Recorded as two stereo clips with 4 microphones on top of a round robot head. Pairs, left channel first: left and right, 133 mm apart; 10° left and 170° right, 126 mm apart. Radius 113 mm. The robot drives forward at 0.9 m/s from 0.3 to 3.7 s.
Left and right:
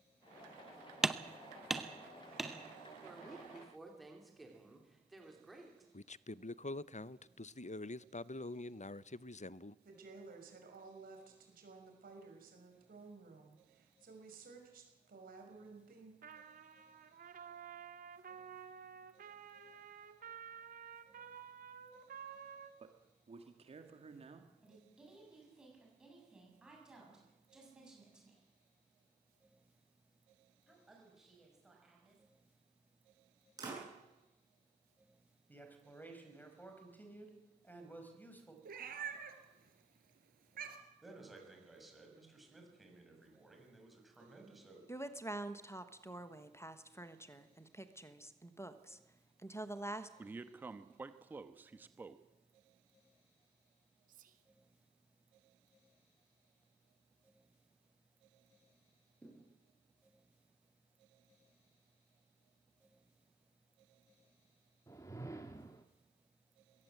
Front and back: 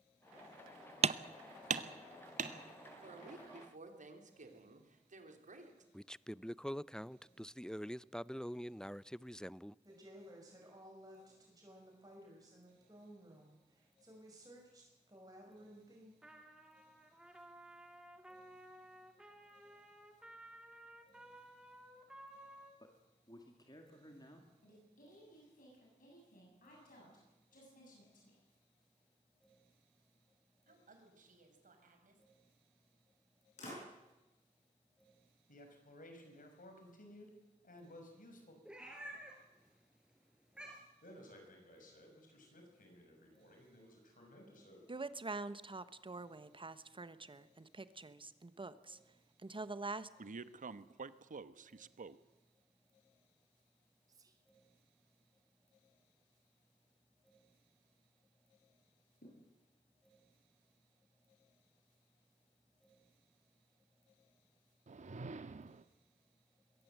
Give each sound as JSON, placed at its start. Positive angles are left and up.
{"t": 1.0, "sound": "hammering", "azimuth_deg": -175, "distance_m": 0.7}
{"t": 3.0, "sound": "a woman speaking", "azimuth_deg": 180, "distance_m": 2.5}
{"t": 5.9, "sound": "a man speaking", "azimuth_deg": 95, "distance_m": 0.5}
{"t": 9.8, "sound": "a woman speaking", "azimuth_deg": -105, "distance_m": 5.5}
{"t": 16.2, "sound": "a trumpet", "azimuth_deg": -85, "distance_m": 1.6}
{"t": 22.8, "sound": "a man speaking", "azimuth_deg": -50, "distance_m": 2.0}
{"t": 24.6, "sound": "a woman speaking", "azimuth_deg": -5, "distance_m": 8.0}
{"t": 30.7, "sound": "a woman speaking", "azimuth_deg": 180, "distance_m": 5.0}
{"t": 33.6, "sound": "a door slam", "azimuth_deg": -30, "distance_m": 8.0}
{"t": 35.5, "sound": "a man speaking", "azimuth_deg": 15, "distance_m": 5.0}
{"t": 38.6, "sound": "a cat meowing", "azimuth_deg": -85, "distance_m": 2.5}
{"t": 41.0, "sound": "a man speaking", "azimuth_deg": 0, "distance_m": 7.0}
{"t": 44.9, "sound": "a woman speaking", "azimuth_deg": 155, "distance_m": 1.3}
{"t": 50.2, "sound": "a man speaking", "azimuth_deg": -170, "distance_m": 0.9}
{"t": 54.1, "sound": "whispering", "azimuth_deg": -105, "distance_m": 2.5}
{"t": 59.2, "sound": "a thud", "azimuth_deg": 10, "distance_m": 9.0}
{"t": 64.9, "sound": "a whoosh", "azimuth_deg": 165, "distance_m": 0.8}